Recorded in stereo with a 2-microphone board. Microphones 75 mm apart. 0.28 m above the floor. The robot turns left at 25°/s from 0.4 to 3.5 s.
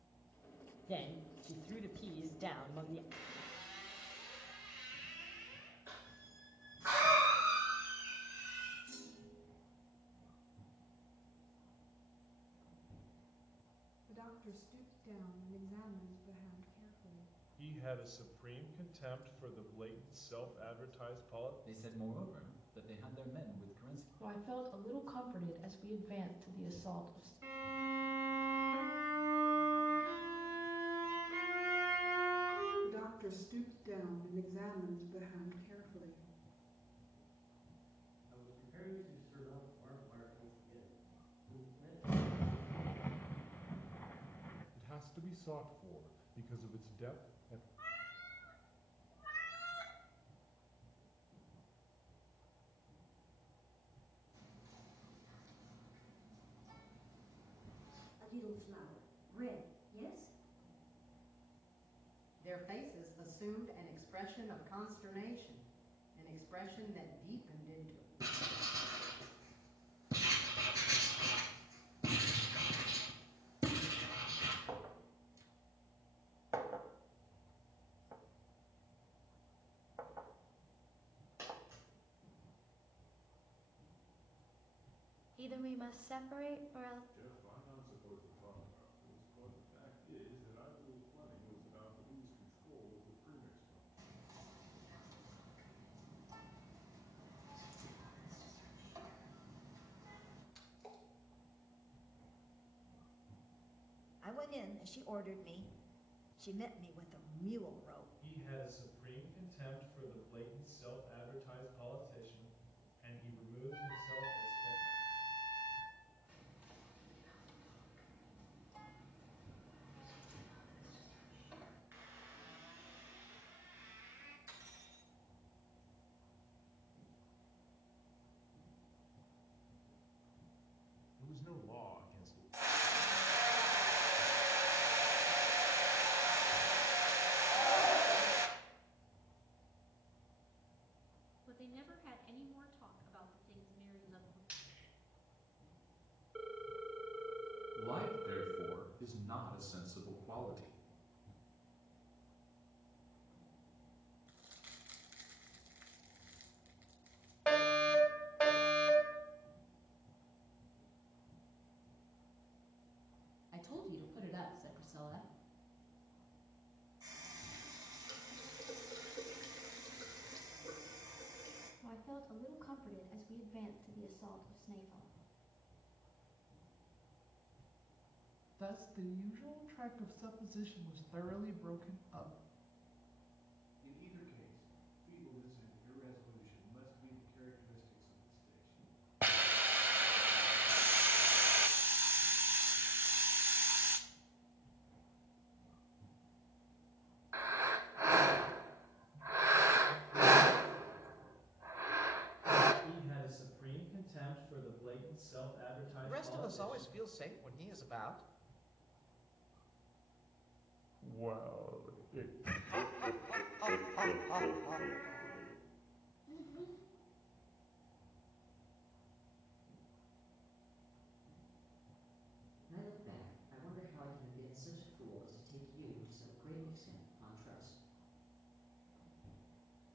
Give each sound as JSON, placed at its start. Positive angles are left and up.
{"t": 0.9, "sound": "a man speaking", "azimuth_deg": 55, "distance_m": 1.0}
{"t": 3.1, "sound": "a squeak", "side_deg": -10, "distance_m": 6.0}
{"t": 5.9, "sound": "a cough", "side_deg": -35, "distance_m": 3.0}
{"t": 8.9, "sound": "a clunk", "side_deg": -35, "distance_m": 2.5}
{"t": 14.1, "sound": "a woman speaking", "side_deg": -35, "distance_m": 2.0}
{"t": 17.6, "sound": "a man speaking", "side_deg": -5, "distance_m": 1.1}
{"t": 21.6, "sound": "a man speaking", "side_deg": -20, "distance_m": 1.7}
{"t": 24.2, "sound": "a woman speaking", "side_deg": -15, "distance_m": 1.7}
{"t": 27.4, "sound": "a violin", "side_deg": -35, "distance_m": 2.5}
{"t": 32.8, "sound": "a woman speaking", "side_deg": -50, "distance_m": 4.5}
{"t": 38.3, "sound": "a man speaking", "side_deg": -40, "distance_m": 4.5}
{"t": 42.0, "sound": "a crack", "side_deg": 25, "distance_m": 0.6}
{"t": 44.8, "sound": "a man speaking", "side_deg": 10, "distance_m": 0.9}
{"t": 47.8, "sound": "a cat meowing", "side_deg": 40, "distance_m": 1.5}
{"t": 54.3, "sound": "whispering", "side_deg": -50, "distance_m": 5.0}
{"t": 58.2, "sound": "a woman speaking", "side_deg": -40, "distance_m": 4.0}
{"t": 62.4, "sound": "a woman speaking", "side_deg": -30, "distance_m": 3.0}
{"t": 68.2, "sound": "writing", "side_deg": -50, "distance_m": 2.0}
{"t": 74.7, "sound": "a clink", "side_deg": -45, "distance_m": 0.8}
{"t": 81.4, "sound": "a dropped coin", "side_deg": -40, "distance_m": 5.0}
{"t": 85.4, "sound": "a woman speaking", "side_deg": -15, "distance_m": 1.0}
{"t": 87.1, "sound": "a man speaking", "side_deg": -40, "distance_m": 3.5}
{"t": 94.0, "sound": "whispering", "side_deg": -50, "distance_m": 2.0}
{"t": 100.5, "sound": "a splash", "side_deg": 5, "distance_m": 3.5}
{"t": 104.2, "sound": "a woman speaking", "side_deg": 5, "distance_m": 1.1}
{"t": 108.2, "sound": "a man speaking", "side_deg": 25, "distance_m": 6.0}
{"t": 113.7, "sound": "a trumpet", "side_deg": 70, "distance_m": 1.4}
{"t": 116.3, "sound": "whispering", "side_deg": -15, "distance_m": 3.5}
{"t": 121.9, "sound": "a squeak", "side_deg": -30, "distance_m": 2.5}
{"t": 124.5, "sound": "cutlery clinking", "side_deg": -45, "distance_m": 2.0}
{"t": 131.2, "sound": "a man speaking", "side_deg": 50, "distance_m": 1.4}
{"t": 132.5, "sound": "a scream", "side_deg": -40, "distance_m": 1.6}
{"t": 137.5, "sound": "a shout", "side_deg": 35, "distance_m": 1.6}
{"t": 141.5, "sound": "a woman speaking", "side_deg": -15, "distance_m": 2.5}
{"t": 144.5, "sound": "frying", "side_deg": -20, "distance_m": 3.0}
{"t": 146.3, "sound": "a ringtone", "side_deg": -5, "distance_m": 0.6}
{"t": 147.8, "sound": "a man speaking", "side_deg": -50, "distance_m": 3.0}
{"t": 154.3, "sound": "crumpling", "side_deg": -25, "distance_m": 1.0}
{"t": 157.5, "sound": "a fire alarm", "side_deg": 5, "distance_m": 3.0}
{"t": 163.5, "sound": "a woman speaking", "side_deg": -55, "distance_m": 2.5}
{"t": 167.0, "sound": "a running tap", "side_deg": -60, "distance_m": 1.5}
{"t": 171.8, "sound": "a woman speaking", "side_deg": 10, "distance_m": 2.5}
{"t": 178.6, "sound": "a woman speaking", "side_deg": -25, "distance_m": 1.8}
{"t": 183.8, "sound": "a man speaking", "side_deg": -55, "distance_m": 3.5}
{"t": 189.2, "sound": "a hiss", "side_deg": -25, "distance_m": 0.9}
{"t": 190.7, "sound": "a hiss", "side_deg": -30, "distance_m": 0.5}
{"t": 197.3, "sound": "breathing", "side_deg": -40, "distance_m": 0.6}
{"t": 202.8, "sound": "a man speaking", "side_deg": -20, "distance_m": 3.0}
{"t": 206.1, "sound": "a man speaking", "side_deg": 5, "distance_m": 1.0}
{"t": 211.0, "sound": "a man speaking", "side_deg": -20, "distance_m": 1.0}
{"t": 212.4, "sound": "laughter", "side_deg": 20, "distance_m": 0.9}
{"t": 216.3, "sound": "a child speaking", "side_deg": 45, "distance_m": 2.5}
{"t": 222.7, "sound": "a man speaking", "side_deg": -55, "distance_m": 4.5}